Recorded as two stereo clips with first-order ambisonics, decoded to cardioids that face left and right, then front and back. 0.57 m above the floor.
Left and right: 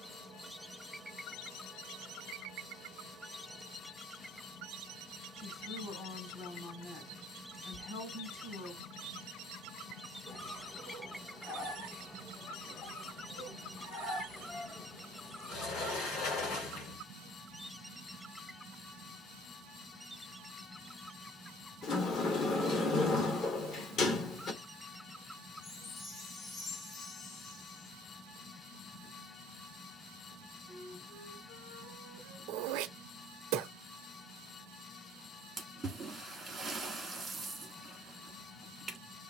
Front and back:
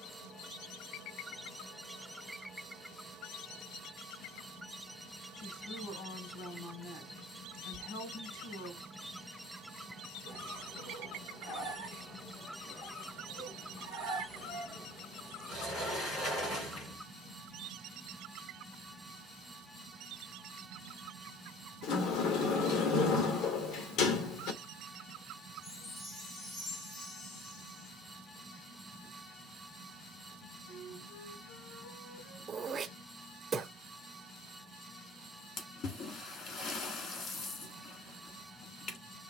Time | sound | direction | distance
5.4 | a woman speaking | 40° left | 5 m
7.7 | a thud | 130° left | 1.0 m
10.2 | a squeak | 30° left | 4.5 m
15.5 | a sliding door | 65° left | 3 m
21.8 | a sliding door | 40° left | 1.2 m
25.6 | a chime | 50° left | 3.5 m
30.7 | a flute | 40° left | 4 m
32.5 | throat clearing | 115° right | 0.6 m
35.6 | a splash | 10° right | 1.2 m